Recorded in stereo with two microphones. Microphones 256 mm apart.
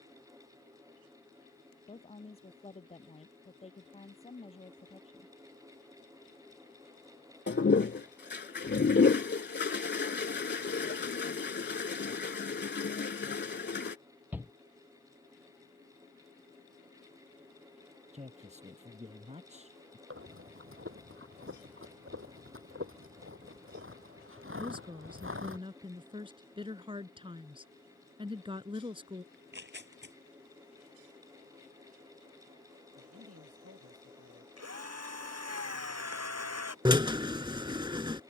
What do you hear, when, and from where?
1.9 s a woman speaking: 20° left (ahead or behind)
7.5 s a toilet flushing: 40° left (ahead or behind)
14.3 s a shout: 5° right (ahead or behind)
18.1 s a man speaking: 25° right (ahead or behind)
20.1 s breathing: 50° right (ahead or behind)
24.6 s a woman speaking: 20° right (ahead or behind)
29.3 s tearing paper: 40° right (ahead or behind)
33.0 s a man speaking: 60° right (ahead or behind)
34.6 s a drill: 65° right (ahead or behind)
36.9 s a drill: 15° right (ahead or behind)